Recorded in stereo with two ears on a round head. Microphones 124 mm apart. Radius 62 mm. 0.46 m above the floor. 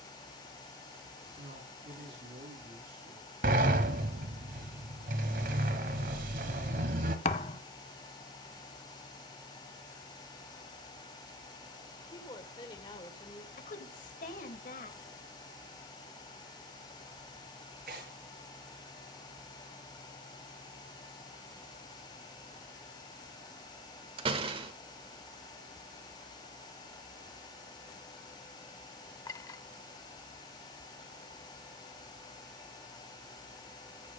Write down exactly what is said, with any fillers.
No, it is no use People are thinning out, and you... I couldn't stand that.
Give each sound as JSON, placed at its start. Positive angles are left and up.
{"t": 1.4, "sound": "a man speaking", "side_deg": -70, "distance_m": 6.0}
{"t": 3.4, "sound": "a sliding door", "side_deg": -70, "distance_m": 1.5}
{"t": 7.2, "sound": "a thud", "side_deg": 50, "distance_m": 1.2}
{"t": 12.1, "sound": "a woman speaking", "side_deg": 35, "distance_m": 1.6}
{"t": 13.5, "sound": "a woman speaking", "side_deg": 60, "distance_m": 1.7}
{"t": 17.9, "sound": "tearing paper", "side_deg": -70, "distance_m": 8.0}
{"t": 24.2, "sound": "a door slam", "side_deg": -40, "distance_m": 1.3}
{"t": 29.3, "sound": "a clink", "side_deg": 25, "distance_m": 0.8}